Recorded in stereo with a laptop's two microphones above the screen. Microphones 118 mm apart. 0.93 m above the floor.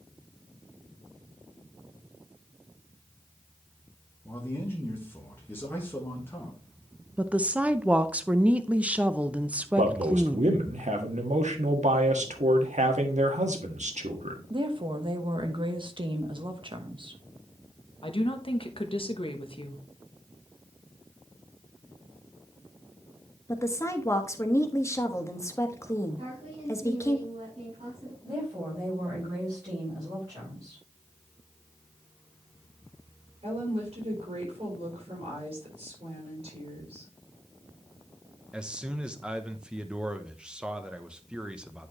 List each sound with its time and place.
4.2 s a man speaking: 20° left (ahead or behind), 1.3 m
7.2 s a woman speaking: 10° right (ahead or behind), 0.5 m
9.8 s a man speaking: 75° right (ahead or behind), 1.6 m
14.5 s a woman speaking: 45° right (ahead or behind), 1.0 m
18.0 s a woman speaking: 50° left (ahead or behind), 1.0 m
23.5 s a woman speaking: 25° left (ahead or behind), 1.3 m
26.2 s a woman speaking: 65° right (ahead or behind), 4 m
28.2 s a woman speaking: 30° right (ahead or behind), 5 m
33.4 s a woman speaking: 55° right (ahead or behind), 4 m
38.5 s a man speaking: 5° right (ahead or behind), 0.7 m